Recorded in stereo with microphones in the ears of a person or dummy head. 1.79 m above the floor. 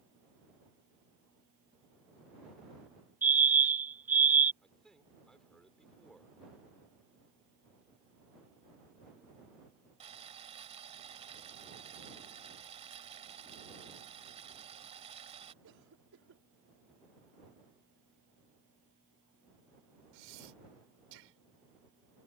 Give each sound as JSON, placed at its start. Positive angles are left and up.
{"t": 3.2, "sound": "a fire alarm", "side_deg": -10}
{"t": 4.6, "sound": "a man speaking", "side_deg": 5}
{"t": 10.0, "sound": "boiling", "side_deg": -25}
{"t": 15.6, "sound": "a cough", "side_deg": -65}
{"t": 20.1, "sound": "breathing", "side_deg": -75}